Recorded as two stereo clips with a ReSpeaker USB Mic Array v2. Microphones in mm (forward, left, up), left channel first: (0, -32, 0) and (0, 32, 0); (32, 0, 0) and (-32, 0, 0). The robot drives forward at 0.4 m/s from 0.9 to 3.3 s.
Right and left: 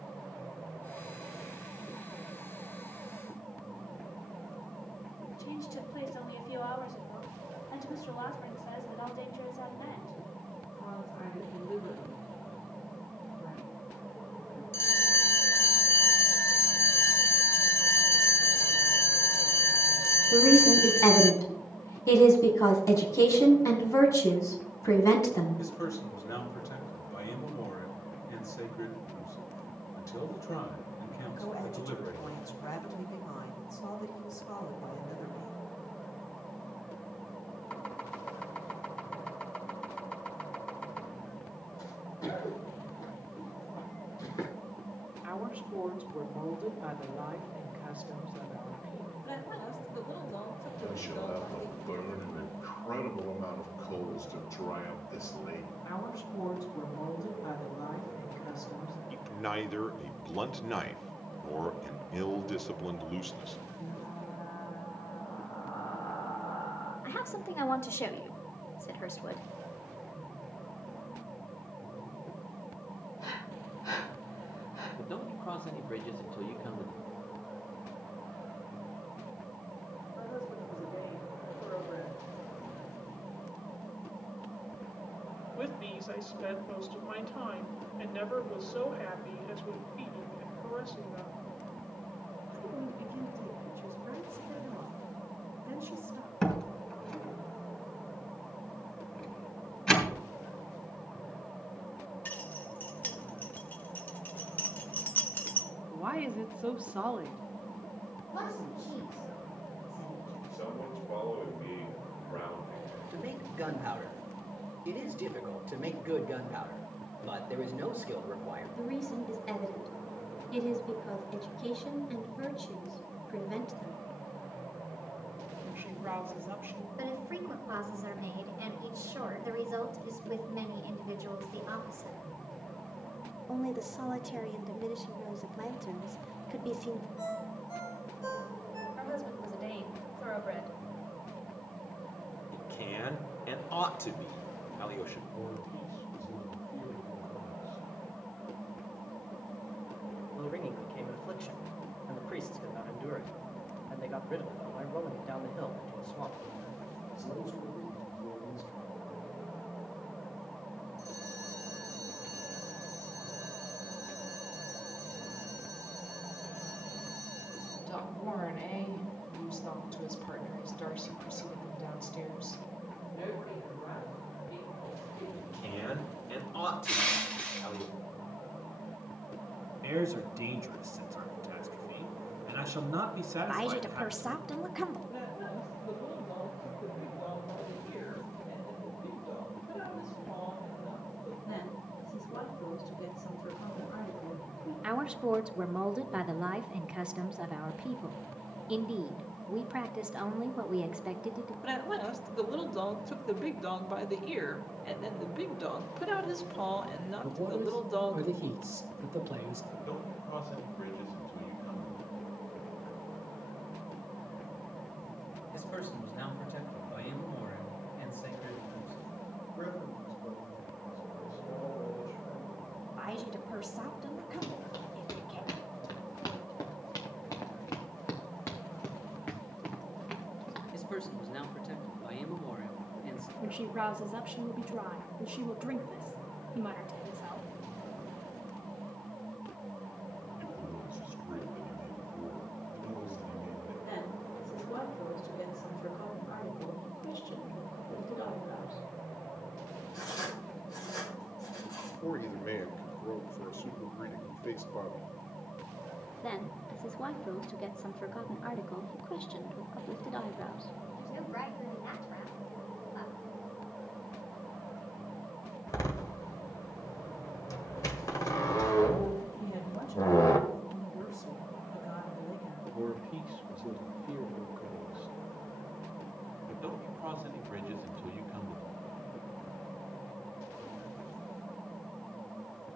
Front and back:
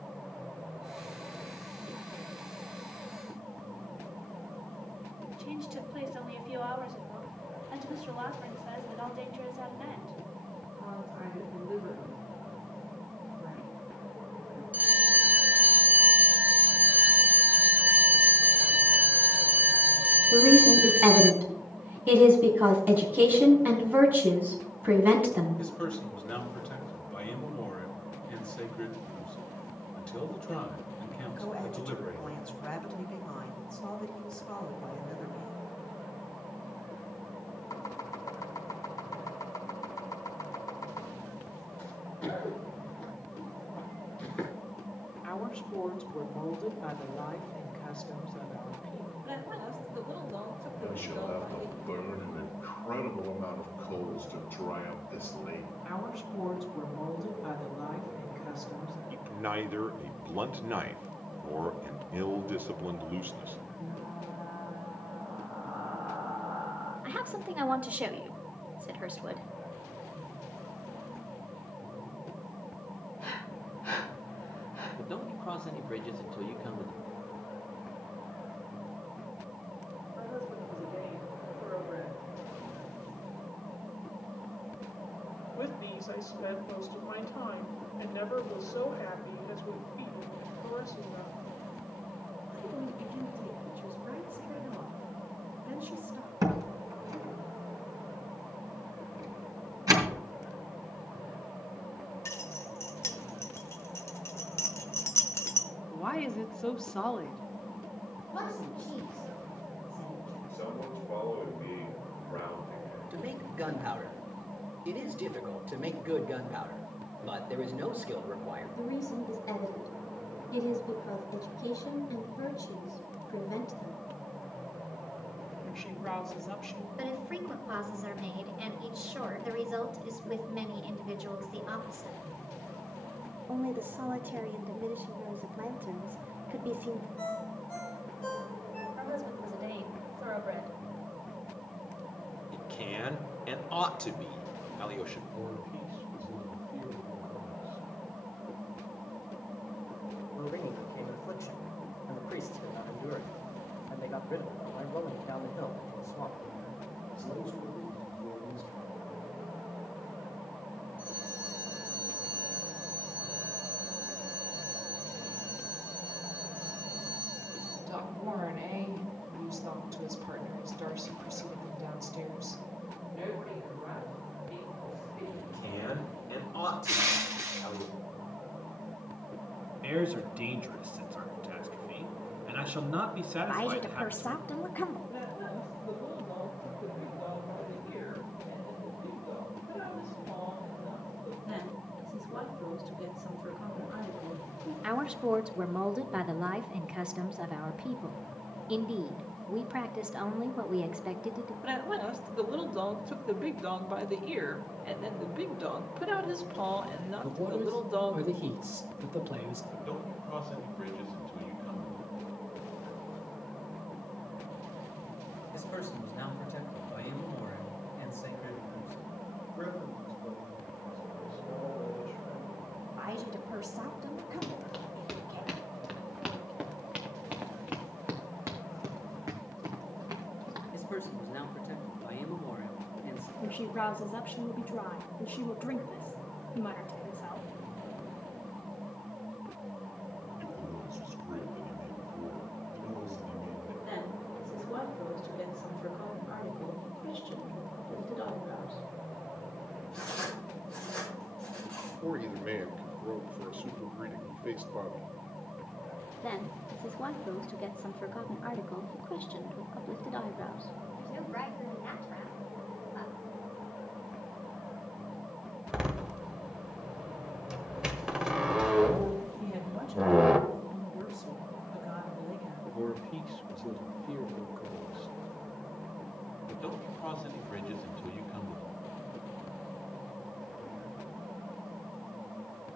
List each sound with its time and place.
5.3 s a woman speaking: 100° right, 3 m
10.8 s a woman speaking: 125° right, 3 m
14.7 s a bell: 125° right, 0.6 m
20.3 s a woman speaking: 125° right, 4 m
25.6 s a man speaking: 75° right, 3 m
31.3 s a woman speaking: 75° right, 2.5 m
37.7 s chopping: 20° right, 5 m
41.8 s running footsteps: 70° right, 6.5 m; by 44.5 s 75° right, 4.5 m
45.2 s a woman speaking: 55° left, 1.4 m
49.2 s a woman speaking: 135° right, 3 m
50.8 s a man speaking: 60° right, 3.5 m
55.9 s a woman speaking: 90° right, 4 m
59.1 s a man speaking: 175° right, 0.8 m
63.8 s frying: 120° right, 3.5 m
67.0 s a woman speaking: 125° right, 1.2 m
73.2 s breathing: 70° right, 7 m
75.0 s a man speaking: 60° right, 0.9 m
80.2 s a woman speaking: 125° right, 6 m
85.6 s a woman speaking: 10° right, 1.9 m
92.5 s a woman speaking: 125° left, 2.0 m
96.4 s a door slam: 170° right, 3 m
102.2 s keys jangling: 35° right, 1.0 m
105.9 s a woman speaking: 60° left, 0.7 m
108.3 s a woman speaking: 70° right, 2.5 m
110.5 s a man speaking: 65° right, 6.5 m
113.1 s a man speaking: 135° left, 1.8 m
118.8 s a woman speaking: 5° right, 3 m
125.6 s a woman speaking: 80° left, 1.4 m
127.0 s a woman speaking: 120° left, 1.7 m
133.5 s a woman speaking: 175° left, 0.8 m
137.2 s a ringtone: 75° right, 4.5 m
139.0 s a woman speaking: 170° right, 2.5 m
142.5 s a man speaking: 70° right, 0.9 m
145.3 s a man speaking: 125° right, 5.5 m
150.4 s a man speaking: 15° right, 1.7 m
157.1 s a man speaking: 70° right, 7.5 m
161.0 s a bell: 115° right, 5 m
167.9 s a woman speaking: 155° right, 3 m
173.1 s a woman speaking: 90° right, 5 m
175.3 s a man speaking: 40° right, 6 m
176.8 s crushing: 160° right, 1.8 m
179.8 s a man speaking: 115° left, 1.8 m
183.3 s a woman speaking: 10° left, 0.9 m
185.1 s a woman speaking: 60° right, 6 m
191.4 s a woman speaking: 90° right, 4.5 m
194.8 s a woman speaking: 135° left, 0.8 m
201.6 s a woman speaking: 170° right, 1.1 m
207.2 s a man speaking: 130° left, 1.4 m
209.7 s a man speaking: 75° right, 2 m
215.5 s a man speaking: 45° right, 3 m
219.5 s a man speaking: 80° right, 6 m
222.8 s a woman speaking: 175° left, 2.5 m
224.4 s running footsteps: 80° right, 3 m; by 230.6 s 175° right, 2 m
230.7 s a man speaking: 20° right, 0.9 m
233.4 s a woman speaking: 35° left, 1.0 m
240.4 s a man speaking: 150° left, 2 m
243.8 s a woman speaking: 75° right, 7 m
249.9 s writing: 75° right, 5.5 m
252.0 s a man speaking: 120° right, 1.1 m
256.2 s a woman speaking: 35° right, 0.9 m
261.0 s a woman speaking: 65° right, 3.5 m
265.7 s a door slam: 105° right, 1.4 m
269.4 s a woman speaking: 95° right, 3 m
272.7 s a man speaking: 80° left, 0.7 m
276.5 s a man speaking: 55° left, 1.5 m